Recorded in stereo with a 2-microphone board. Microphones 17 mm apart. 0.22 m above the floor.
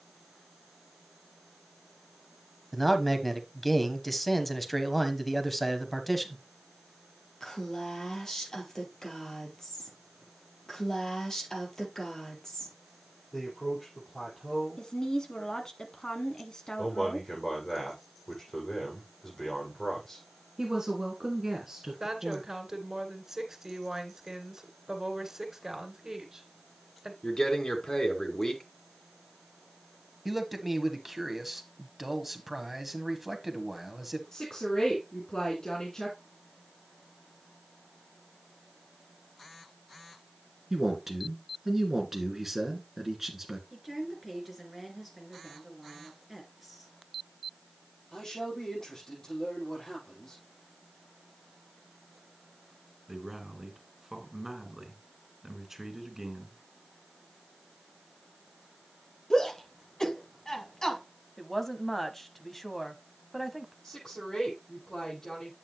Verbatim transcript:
The non-magnetic gang descends in a straight line to the other side of the partition. Clash of the gods. Clash of the gods. They approached the plateau. His knees were lodged upon a stout Nobody can buy that, which to them is beyond price. He was a welcome guest. Sancho counted more than sixty wineskins of over six gallons each. And you're getting your pay every week? He looked at me with a curious, dull surprise and reflected a while as if... Six or eight, replied Johnny Chuck. You won't do, and you won't do, he said, at each inspection. He turned the pages and ran his finger down the line of X. I shall be interested to learn what happens. They rallied, fought madly, and retreated again. It wasn't much, to be sure, but I think... Six or eight, replied Johnny.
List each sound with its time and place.
2.7 s a man speaking: 5° left (ahead or behind), 1.1 m
7.4 s a woman speaking: 35° left (ahead or behind), 4.5 m
13.3 s a man speaking: 20° left (ahead or behind), 6.5 m
14.8 s a woman speaking: 50° left (ahead or behind), 1.6 m
16.8 s a man speaking: 30° left (ahead or behind), 7.5 m
20.6 s a woman speaking: 25° right (ahead or behind), 1.9 m
22.0 s a woman speaking: 30° right (ahead or behind), 2 m
27.2 s a man speaking: 40° left (ahead or behind), 2.0 m
30.2 s a man speaking: 15° right (ahead or behind), 1.3 m
34.3 s a woman speaking: 35° left (ahead or behind), 2.5 m
40.7 s a man speaking: 15° right (ahead or behind), 2.5 m
43.7 s a woman speaking: 5° right (ahead or behind), 4 m
48.1 s a man speaking: 35° left (ahead or behind), 7.5 m
53.1 s a man speaking: 25° right (ahead or behind), 2.5 m
59.3 s a shout: 35° left (ahead or behind), 1.7 m
61.4 s a woman speaking: 10° left (ahead or behind), 1.0 m
63.8 s a woman speaking: 40° left (ahead or behind), 8 m